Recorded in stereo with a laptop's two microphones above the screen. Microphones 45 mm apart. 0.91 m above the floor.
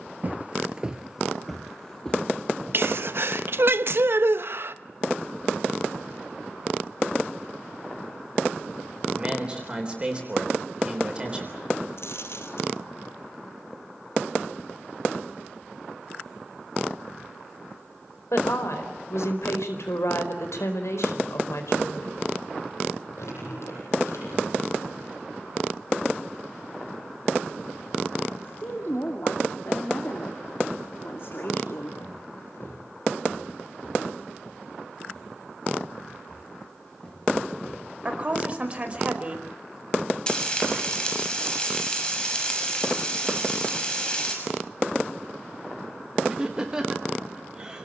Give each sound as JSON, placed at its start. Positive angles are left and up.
{"t": 0.2, "sound": "footsteps", "side_deg": -40, "distance_m": 1.1}
{"t": 2.7, "sound": "a sneeze", "side_deg": -55, "distance_m": 1.0}
{"t": 9.1, "sound": "a man speaking", "side_deg": -25, "distance_m": 3.5}
{"t": 12.0, "sound": "a dropped coin", "side_deg": 65, "distance_m": 2.5}
{"t": 18.3, "sound": "a woman speaking", "side_deg": 80, "distance_m": 4.0}
{"t": 23.2, "sound": "dripping", "side_deg": 75, "distance_m": 8.0}
{"t": 28.3, "sound": "a woman speaking", "side_deg": 60, "distance_m": 2.5}
{"t": 32.0, "sound": "footsteps", "side_deg": 50, "distance_m": 9.5}
{"t": 38.0, "sound": "a woman speaking", "side_deg": -25, "distance_m": 5.0}
{"t": 40.3, "sound": "frying", "side_deg": 20, "distance_m": 6.5}
{"t": 46.3, "sound": "laughter", "side_deg": -15, "distance_m": 1.3}